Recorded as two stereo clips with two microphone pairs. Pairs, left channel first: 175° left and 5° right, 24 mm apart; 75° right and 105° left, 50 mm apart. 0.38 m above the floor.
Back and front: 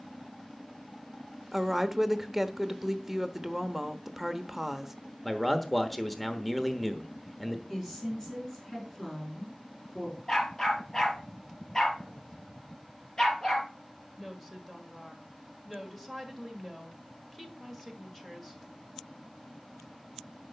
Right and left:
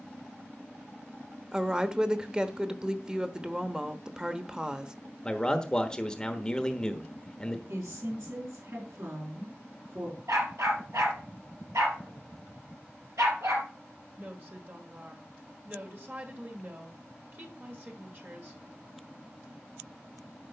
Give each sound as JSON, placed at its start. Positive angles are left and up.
{"t": 1.5, "sound": "a woman speaking", "azimuth_deg": 55, "distance_m": 0.8}
{"t": 5.2, "sound": "a man speaking", "azimuth_deg": -105, "distance_m": 1.1}
{"t": 7.7, "sound": "a woman speaking", "azimuth_deg": 100, "distance_m": 4.5}
{"t": 10.3, "sound": "a dog barking", "azimuth_deg": 110, "distance_m": 2.5}
{"t": 14.2, "sound": "a woman speaking", "azimuth_deg": 100, "distance_m": 1.7}